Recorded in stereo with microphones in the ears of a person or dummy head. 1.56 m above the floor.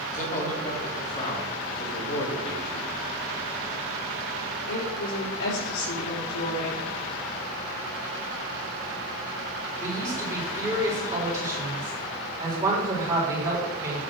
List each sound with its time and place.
0.1 s a man speaking: 40° left (ahead or behind), 3 m; by 3.0 s 65° left (ahead or behind), 2 m
4.7 s a woman speaking: 70° left (ahead or behind), 3 m
9.8 s a woman speaking: 15° right (ahead or behind), 3.5 m